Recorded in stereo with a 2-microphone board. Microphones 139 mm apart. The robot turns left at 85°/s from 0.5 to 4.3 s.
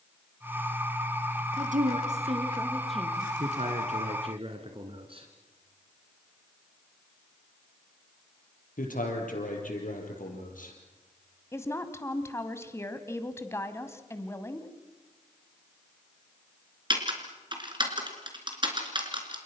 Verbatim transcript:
I do see where we can. Too tired to write geographical notes. Too tired to write geographical notes. Is not Tom Towers here able to guide us and willing?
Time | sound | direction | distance
1.6 | a woman speaking | 65° right | 2.5 m
3.4 | a man speaking | 55° right | 2 m
8.8 | a man speaking | 75° left (ahead or behind) | 5 m
11.5 | a woman speaking | 20° left (ahead or behind) | 1.5 m
16.9 | typing on a keyboard | 35° right (ahead or behind) | 3 m